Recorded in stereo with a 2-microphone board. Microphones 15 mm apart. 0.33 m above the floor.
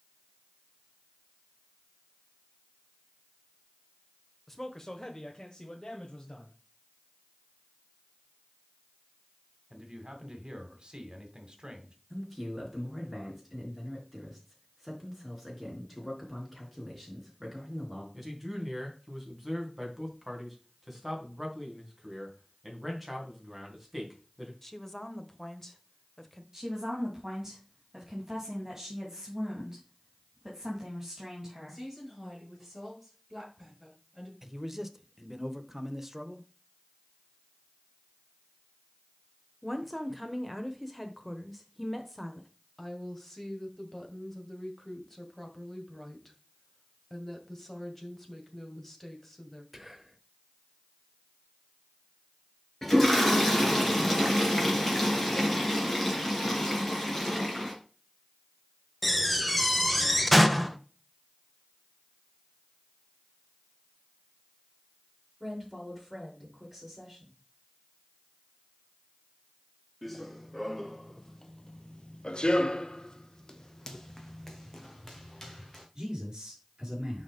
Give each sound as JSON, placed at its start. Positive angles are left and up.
{"t": 4.5, "sound": "a man speaking", "side_deg": 10, "distance_m": 0.9}
{"t": 9.7, "sound": "a man speaking", "side_deg": -50, "distance_m": 2.0}
{"t": 12.1, "sound": "a man speaking", "side_deg": 0, "distance_m": 4.5}
{"t": 18.1, "sound": "a man speaking", "side_deg": -5, "distance_m": 3.0}
{"t": 24.6, "sound": "a woman speaking", "side_deg": 20, "distance_m": 1.0}
{"t": 26.5, "sound": "a woman speaking", "side_deg": -25, "distance_m": 2.5}
{"t": 31.7, "sound": "a woman speaking", "side_deg": 10, "distance_m": 5.0}
{"t": 34.4, "sound": "a man speaking", "side_deg": -15, "distance_m": 0.8}
{"t": 39.6, "sound": "a woman speaking", "side_deg": 0, "distance_m": 0.9}
{"t": 42.8, "sound": "a woman speaking", "side_deg": 15, "distance_m": 2.0}
{"t": 49.7, "sound": "whispering", "side_deg": -10, "distance_m": 0.9}
{"t": 52.8, "sound": "a toilet flushing", "side_deg": 15, "distance_m": 3.0}
{"t": 59.0, "sound": "a door slam", "side_deg": 5, "distance_m": 0.7}
{"t": 65.4, "sound": "a woman speaking", "side_deg": 0, "distance_m": 5.0}
{"t": 70.0, "sound": "running footsteps", "side_deg": 5, "distance_m": 1.5}
{"t": 76.0, "sound": "a man speaking", "side_deg": -35, "distance_m": 4.0}